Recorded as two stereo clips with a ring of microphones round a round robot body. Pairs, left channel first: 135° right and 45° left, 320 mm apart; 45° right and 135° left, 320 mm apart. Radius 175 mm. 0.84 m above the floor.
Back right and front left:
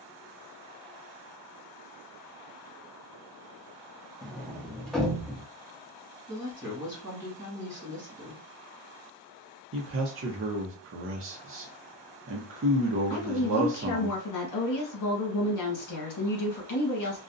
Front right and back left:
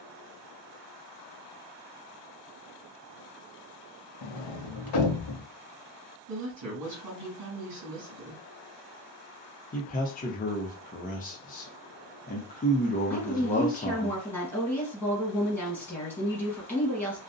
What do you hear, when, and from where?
4.2 s a sliding door: 45° right, 0.6 m
6.3 s a woman speaking: 120° left, 1.5 m
9.7 s a man speaking: 10° left, 0.6 m
13.1 s a woman speaking: 130° right, 1.3 m